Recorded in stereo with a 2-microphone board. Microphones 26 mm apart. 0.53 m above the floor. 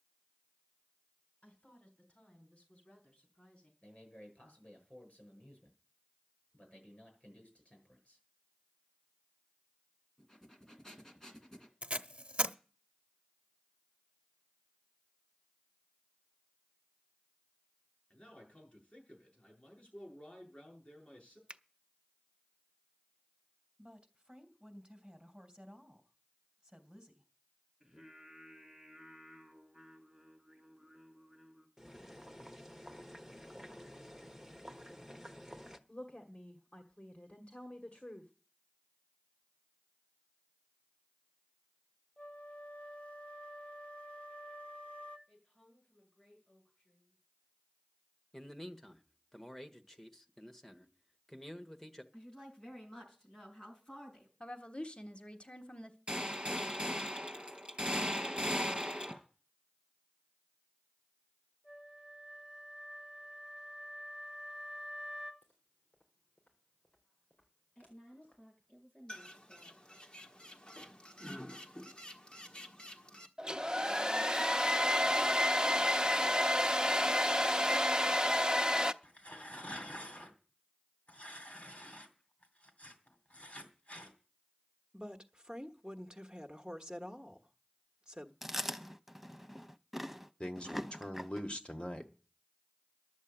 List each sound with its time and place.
1.4 s a woman speaking: 50° left (ahead or behind), 3.5 m; by 3.7 s 35° left (ahead or behind), 4.5 m
3.8 s a man speaking: 50° left (ahead or behind), 8 m
10.2 s breathing: 15° left (ahead or behind), 2.5 m
11.8 s tape being pulled: 50° right (ahead or behind), 0.8 m
18.1 s a man speaking: 35° left (ahead or behind), 8 m
21.5 s a finger snap: 40° right (ahead or behind), 0.6 m
23.8 s a woman speaking: 30° right (ahead or behind), 3 m
27.8 s singing: 15° right (ahead or behind), 2.5 m
31.8 s boiling: 10° right (ahead or behind), 1.1 m
35.9 s a woman speaking: 50° left (ahead or behind), 1.9 m
42.2 s a flute: 45° left (ahead or behind), 2.5 m
45.3 s a woman speaking: 25° left (ahead or behind), 9.5 m
48.3 s a man speaking: 10° left (ahead or behind), 1.4 m
52.1 s a woman speaking: 20° left (ahead or behind), 5.5 m
54.4 s a woman speaking: 45° left (ahead or behind), 1.1 m
56.1 s a gunshot: 40° right (ahead or behind), 3 m
61.6 s a flute: 15° right (ahead or behind), 5 m
65.4 s footsteps: 45° left (ahead or behind), 3.5 m; by 68.8 s 55° left (ahead or behind), 5.5 m
67.8 s a woman speaking: 25° left (ahead or behind), 9 m
69.1 s a bird: 35° left (ahead or behind), 1.4 m
73.4 s a hair dryer: 25° right (ahead or behind), 0.6 m
79.0 s tearing paper: 50° left (ahead or behind), 2.5 m
84.9 s a woman speaking: 30° right (ahead or behind), 1.3 m
88.4 s chewing: 10° right (ahead or behind), 0.5 m
90.4 s a man speaking: 40° left (ahead or behind), 1.7 m